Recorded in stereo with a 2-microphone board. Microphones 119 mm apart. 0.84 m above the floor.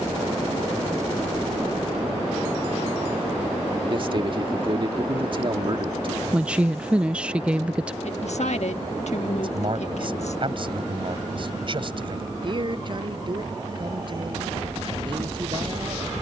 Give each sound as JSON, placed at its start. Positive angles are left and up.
{"t": 3.9, "sound": "a man speaking", "side_deg": -45}
{"t": 6.3, "sound": "a woman speaking", "side_deg": -10}
{"t": 8.0, "sound": "a woman speaking", "side_deg": 70}
{"t": 9.4, "sound": "a man speaking", "side_deg": -45}
{"t": 12.4, "sound": "a man speaking", "side_deg": -40}